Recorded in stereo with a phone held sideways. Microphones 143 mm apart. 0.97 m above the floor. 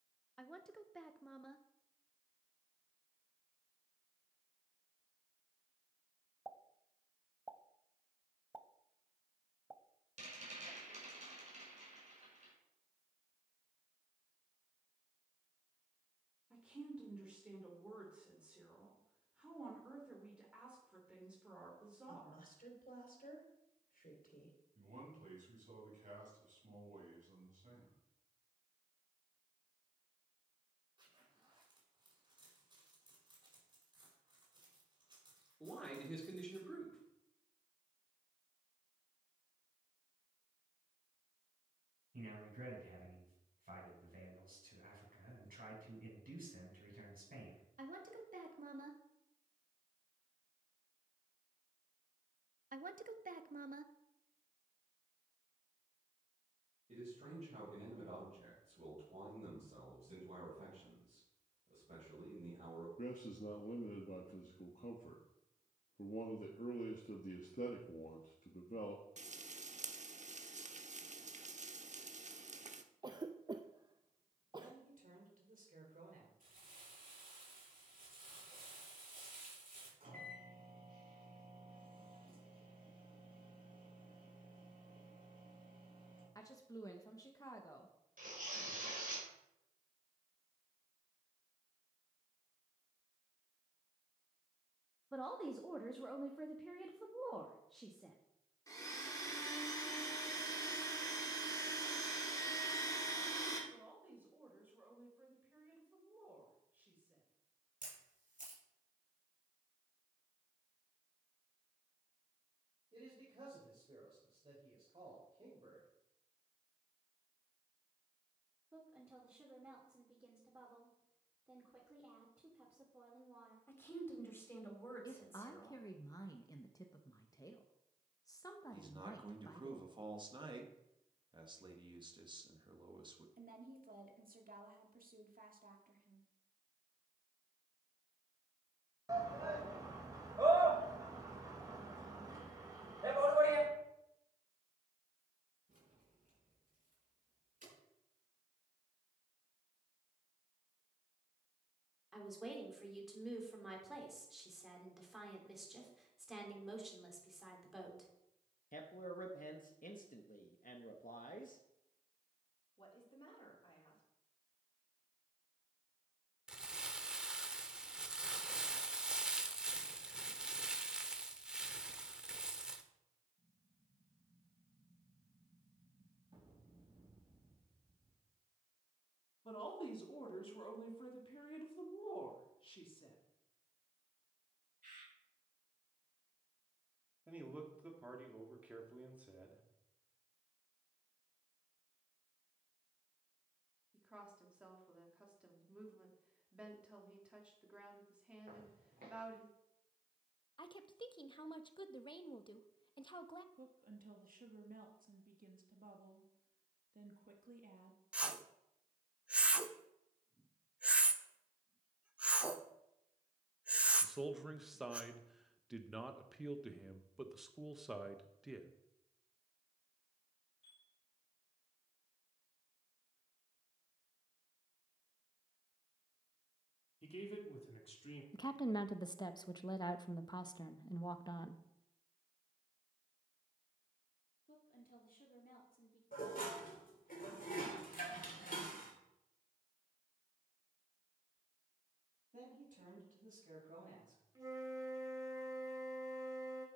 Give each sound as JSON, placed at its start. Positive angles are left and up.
{"t": 0.4, "sound": "a woman speaking", "side_deg": 5, "distance_m": 0.6}
{"t": 6.5, "sound": "a pop", "side_deg": -15, "distance_m": 0.8}
{"t": 10.2, "sound": "a rattle", "side_deg": -55, "distance_m": 6.0}
{"t": 16.5, "sound": "a woman speaking", "side_deg": -5, "distance_m": 2.5}
{"t": 22.1, "sound": "a woman speaking", "side_deg": 80, "distance_m": 3.0}
{"t": 24.8, "sound": "a man speaking", "side_deg": -65, "distance_m": 6.5}
{"t": 31.0, "sound": "a zipper", "side_deg": -35, "distance_m": 4.5}
{"t": 35.6, "sound": "a man speaking", "side_deg": 5, "distance_m": 2.5}
{"t": 42.1, "sound": "a man speaking", "side_deg": -80, "distance_m": 7.0}
{"t": 47.8, "sound": "a woman speaking", "side_deg": -70, "distance_m": 1.7}
{"t": 52.7, "sound": "a woman speaking", "side_deg": -75, "distance_m": 0.9}
{"t": 56.9, "sound": "a man speaking", "side_deg": -60, "distance_m": 5.5}
{"t": 63.0, "sound": "a man speaking", "side_deg": 60, "distance_m": 1.2}
{"t": 69.2, "sound": "frying", "side_deg": -55, "distance_m": 0.9}
{"t": 73.0, "sound": "a cough", "side_deg": -30, "distance_m": 0.6}
{"t": 74.6, "sound": "a man speaking", "side_deg": -75, "distance_m": 4.0}
{"t": 76.4, "sound": "crumpling", "side_deg": -70, "distance_m": 7.0}
{"t": 80.0, "sound": "a microwave", "side_deg": -80, "distance_m": 6.5}
{"t": 86.3, "sound": "a woman speaking", "side_deg": 25, "distance_m": 1.1}
{"t": 88.2, "sound": "tearing paper", "side_deg": -75, "distance_m": 4.0}
{"t": 95.1, "sound": "a woman speaking", "side_deg": 0, "distance_m": 1.2}
{"t": 98.7, "sound": "a blender", "side_deg": 25, "distance_m": 2.5}
{"t": 103.7, "sound": "a woman speaking", "side_deg": -10, "distance_m": 3.5}
{"t": 107.8, "sound": "a camera shutter", "side_deg": -65, "distance_m": 5.5}
{"t": 112.9, "sound": "a man speaking", "side_deg": -40, "distance_m": 3.5}
{"t": 118.7, "sound": "a woman speaking", "side_deg": -15, "distance_m": 2.5}
{"t": 123.7, "sound": "a woman speaking", "side_deg": 15, "distance_m": 3.5}
{"t": 125.0, "sound": "a woman speaking", "side_deg": 25, "distance_m": 1.0}
{"t": 128.7, "sound": "a man speaking", "side_deg": -35, "distance_m": 1.6}
{"t": 133.4, "sound": "a woman speaking", "side_deg": -80, "distance_m": 2.0}
{"t": 139.1, "sound": "a shout", "side_deg": -25, "distance_m": 4.0}
{"t": 145.7, "sound": "keys jangling", "side_deg": -70, "distance_m": 7.0}
{"t": 152.1, "sound": "a woman speaking", "side_deg": 0, "distance_m": 3.0}
{"t": 158.7, "sound": "a man speaking", "side_deg": 70, "distance_m": 1.0}
{"t": 162.8, "sound": "a woman speaking", "side_deg": 35, "distance_m": 3.0}
{"t": 166.5, "sound": "crumpling", "side_deg": -5, "distance_m": 1.1}
{"t": 173.4, "sound": "an explosion", "side_deg": -35, "distance_m": 4.0}
{"t": 179.4, "sound": "a woman speaking", "side_deg": 40, "distance_m": 2.5}
{"t": 184.8, "sound": "a bird", "side_deg": -75, "distance_m": 6.5}
{"t": 187.3, "sound": "a man speaking", "side_deg": -10, "distance_m": 2.5}
{"t": 193.9, "sound": "a woman speaking", "side_deg": -5, "distance_m": 2.5}
{"t": 198.5, "sound": "footsteps", "side_deg": -75, "distance_m": 6.5}
{"t": 200.6, "sound": "a woman speaking", "side_deg": 35, "distance_m": 0.9}
{"t": 203.5, "sound": "a woman speaking", "side_deg": -75, "distance_m": 1.2}
{"t": 208.1, "sound": "a whoosh", "side_deg": -10, "distance_m": 0.7}
{"t": 214.0, "sound": "a man speaking", "side_deg": 0, "distance_m": 0.9}
{"t": 220.6, "sound": "a chime", "side_deg": -50, "distance_m": 4.5}
{"t": 227.0, "sound": "a man speaking", "side_deg": 45, "distance_m": 2.0}
{"t": 228.3, "sound": "a woman speaking", "side_deg": 30, "distance_m": 0.7}
{"t": 234.5, "sound": "a woman speaking", "side_deg": 80, "distance_m": 2.0}
{"t": 236.1, "sound": "dishes clattering", "side_deg": 75, "distance_m": 2.5}
{"t": 242.3, "sound": "a man speaking", "side_deg": -70, "distance_m": 7.0}
{"t": 244.3, "sound": "a flute", "side_deg": -25, "distance_m": 1.7}